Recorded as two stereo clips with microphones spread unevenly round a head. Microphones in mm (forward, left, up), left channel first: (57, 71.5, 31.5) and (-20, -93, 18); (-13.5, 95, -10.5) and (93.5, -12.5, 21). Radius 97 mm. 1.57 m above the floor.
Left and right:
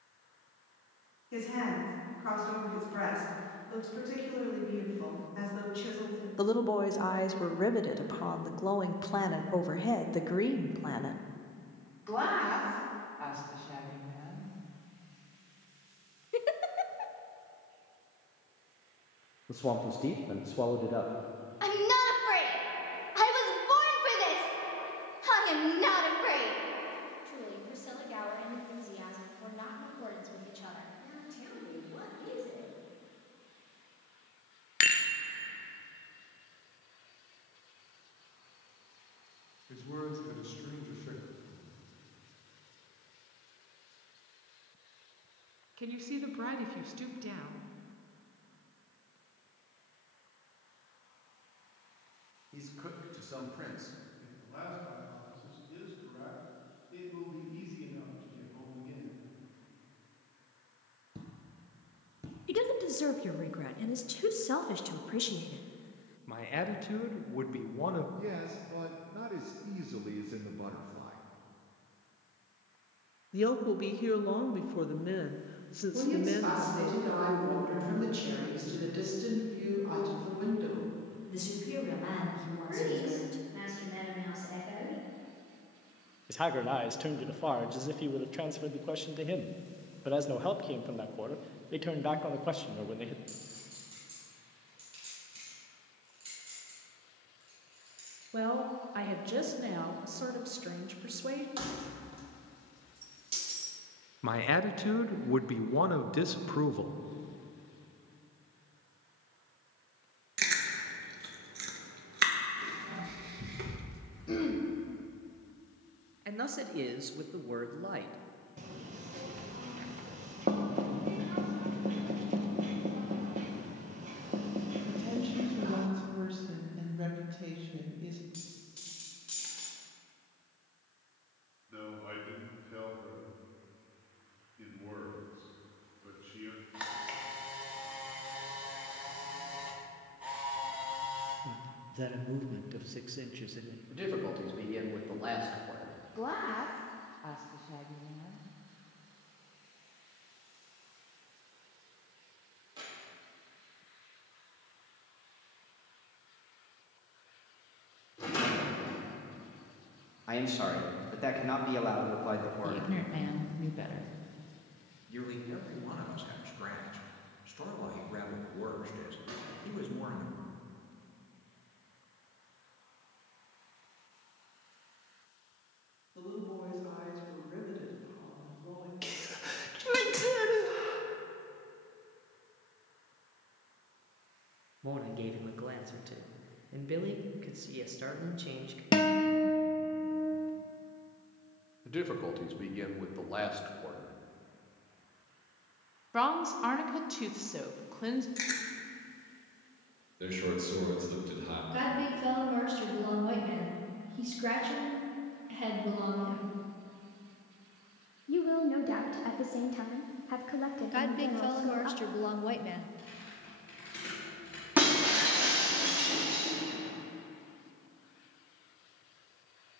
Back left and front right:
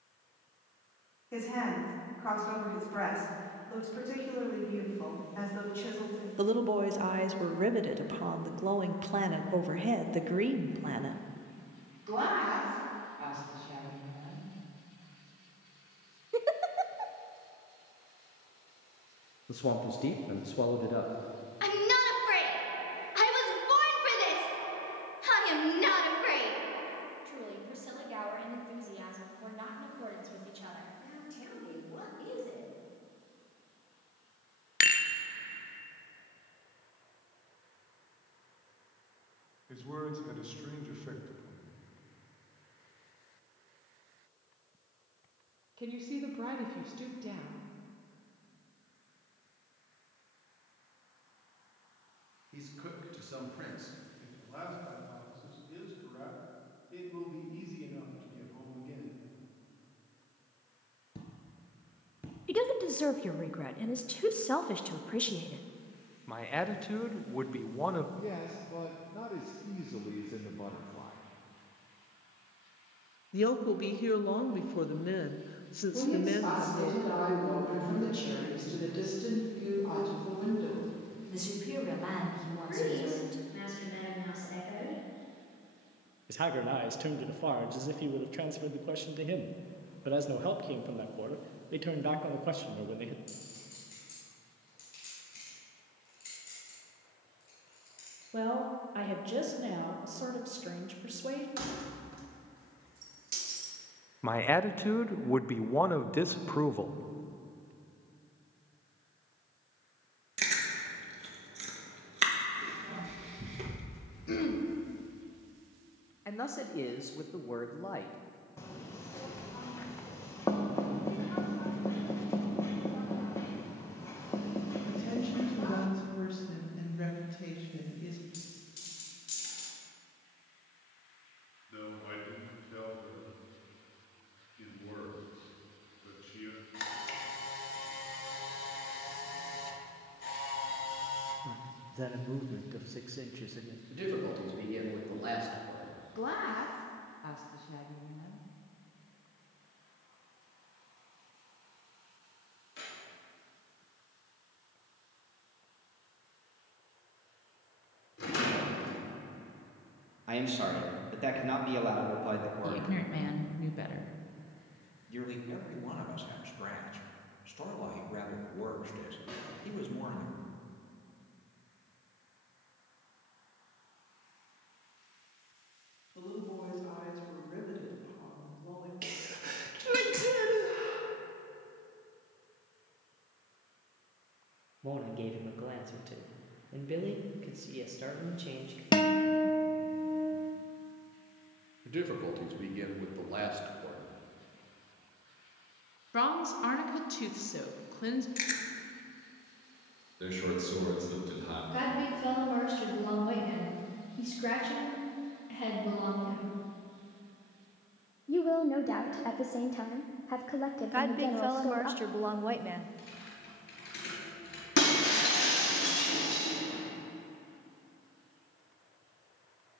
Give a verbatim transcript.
His hands, crossed over his breast, looked particularly beautiful, as though chiseled in. The little boy's eyes were riveted upon the glowing planet overhead, the green planet. "Glass?" asked the Shaggy Man. The swamp was deep and swallowed it up. I'm not afraid! I was born for this! I am not afraid! Truly, Priscilla Gower and enthusiasm were not in accordance with each other. Now tell me, what is it? His words had a strange effect upon me. Can you see the bride if you stoop down? He's cook to some prince. If the last hypothesis is correct, it will be easy enough to get home again. He doesn't deserve your regret and is too selfish to appreciate it. My attitude would be one of... Yes, but not as easily as in the butterfly. The oak will be here long before the men, since the men have made... and I wandered from the cherries to the distant view out of the window. The superior man, he once observed. Master Madam Mouse echoed. His haggard eyes turned to Defarge as if he would have transferred the question to him. But as no help came from that quarter, they turned back on the questioner when they had... Well, I have just now a sort of strange persuasion. My attitude would be one of disapproval. And thus it is with the word light. Attention to one's person and reputation is... No, I didn't tell her in words, but she understood. Then a movement of six inches again. The difficulties begin with the last word. Glass? Asked the Shaggy Man. I am sorry, but that cannot be allowed, replied the court. The ignorant man knew better. Nearly every one of us had a scratch. Starlight rattled the worst, as he was more in the... The little boy's eyes were riveted upon the glowing... Mona gave him a glance or two, and Billy could see a startling change. The difficulties begin with the last word. Strong's Arnica tooth soap cleanse... Their short swords lifted high. That big fella Mercer belong white man. He scratching head belong him. You will, no doubt, at the same time, have collected God big fella Mercer belong white man.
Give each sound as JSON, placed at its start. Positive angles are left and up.
{"t": 1.3, "sound": "a woman speaking", "azimuth_deg": 60, "distance_m": 4.0}
{"t": 6.4, "sound": "a woman speaking", "azimuth_deg": -5, "distance_m": 0.8}
{"t": 12.1, "sound": "a woman speaking", "azimuth_deg": -10, "distance_m": 4.0}
{"t": 16.3, "sound": "a giggle", "azimuth_deg": 20, "distance_m": 0.5}
{"t": 19.5, "sound": "a man speaking", "azimuth_deg": 140, "distance_m": 0.6}
{"t": 21.6, "sound": "a shout", "azimuth_deg": 140, "distance_m": 1.1}
{"t": 27.2, "sound": "a woman speaking", "azimuth_deg": 5, "distance_m": 3.0}
{"t": 31.0, "sound": "a woman speaking", "azimuth_deg": 105, "distance_m": 3.5}
{"t": 34.8, "sound": "a rattle", "azimuth_deg": 115, "distance_m": 0.7}
{"t": 39.7, "sound": "a man speaking", "azimuth_deg": 40, "distance_m": 2.0}
{"t": 45.8, "sound": "a woman speaking", "azimuth_deg": -110, "distance_m": 0.8}
{"t": 52.5, "sound": "a man speaking", "azimuth_deg": -40, "distance_m": 1.8}
{"t": 54.2, "sound": "a man speaking", "azimuth_deg": 45, "distance_m": 4.0}
{"t": 61.1, "sound": "footsteps", "azimuth_deg": -170, "distance_m": 1.8}
{"t": 62.5, "sound": "a woman speaking", "azimuth_deg": 50, "distance_m": 0.6}
{"t": 66.3, "sound": "a man speaking", "azimuth_deg": 45, "distance_m": 0.7}
{"t": 68.2, "sound": "a man speaking", "azimuth_deg": -155, "distance_m": 0.6}
{"t": 73.3, "sound": "a woman speaking", "azimuth_deg": 110, "distance_m": 0.6}
{"t": 75.9, "sound": "a woman speaking", "azimuth_deg": -155, "distance_m": 2.5}
{"t": 81.3, "sound": "a woman speaking", "azimuth_deg": 40, "distance_m": 2.5}
{"t": 82.7, "sound": "a woman speaking", "azimuth_deg": 170, "distance_m": 4.5}
{"t": 86.3, "sound": "a man speaking", "azimuth_deg": -25, "distance_m": 0.8}
{"t": 93.3, "sound": "a clink", "azimuth_deg": -175, "distance_m": 4.0}
{"t": 98.3, "sound": "a woman speaking", "azimuth_deg": -85, "distance_m": 0.9}
{"t": 101.6, "sound": "keys jangling", "azimuth_deg": -55, "distance_m": 1.6}
{"t": 104.2, "sound": "a man speaking", "azimuth_deg": 55, "distance_m": 0.5}
{"t": 110.4, "sound": "chewing", "azimuth_deg": -85, "distance_m": 1.1}
{"t": 114.3, "sound": "throat clearing", "azimuth_deg": 125, "distance_m": 1.1}
{"t": 116.2, "sound": "a man speaking", "azimuth_deg": -145, "distance_m": 0.5}
{"t": 118.6, "sound": "knocking", "azimuth_deg": -145, "distance_m": 0.7}
{"t": 124.9, "sound": "a woman speaking", "azimuth_deg": 180, "distance_m": 1.5}
{"t": 128.3, "sound": "a dropped coin", "azimuth_deg": 150, "distance_m": 3.0}
{"t": 131.7, "sound": "a man speaking", "azimuth_deg": 165, "distance_m": 2.5}
{"t": 136.7, "sound": "a camera shutter", "azimuth_deg": 160, "distance_m": 1.5}
{"t": 141.4, "sound": "a man speaking", "azimuth_deg": -95, "distance_m": 0.6}
{"t": 143.9, "sound": "a man speaking", "azimuth_deg": -30, "distance_m": 2.5}
{"t": 146.2, "sound": "a woman speaking", "azimuth_deg": 140, "distance_m": 0.7}
{"t": 152.8, "sound": "keys jangling", "azimuth_deg": 175, "distance_m": 2.0}
{"t": 158.2, "sound": "a rattle", "azimuth_deg": 140, "distance_m": 4.5}
{"t": 160.3, "sound": "a man speaking", "azimuth_deg": -5, "distance_m": 1.8}
{"t": 162.6, "sound": "a woman speaking", "azimuth_deg": 120, "distance_m": 1.0}
{"t": 165.1, "sound": "a man speaking", "azimuth_deg": 95, "distance_m": 1.9}
{"t": 169.3, "sound": "a squeak", "azimuth_deg": -135, "distance_m": 2.5}
{"t": 176.2, "sound": "a woman speaking", "azimuth_deg": 110, "distance_m": 3.0}
{"t": 179.0, "sound": "a sneeze", "azimuth_deg": -25, "distance_m": 0.8}
{"t": 184.8, "sound": "a man speaking", "azimuth_deg": -90, "distance_m": 1.0}
{"t": 188.9, "sound": "a guitar", "azimuth_deg": 85, "distance_m": 0.9}
{"t": 191.8, "sound": "a man speaking", "azimuth_deg": -20, "distance_m": 1.3}
{"t": 196.1, "sound": "a woman speaking", "azimuth_deg": 160, "distance_m": 0.8}
{"t": 198.4, "sound": "chewing", "azimuth_deg": 125, "distance_m": 1.1}
{"t": 200.2, "sound": "a man speaking", "azimuth_deg": -75, "distance_m": 2.0}
{"t": 201.7, "sound": "a woman speaking", "azimuth_deg": -170, "distance_m": 2.5}
{"t": 208.3, "sound": "a woman speaking", "azimuth_deg": 65, "distance_m": 0.7}
{"t": 210.9, "sound": "a woman speaking", "azimuth_deg": 25, "distance_m": 0.7}
{"t": 213.0, "sound": "typing on a keyboard", "azimuth_deg": 145, "distance_m": 4.5}
{"t": 214.8, "sound": "breaking glass", "azimuth_deg": 165, "distance_m": 2.5}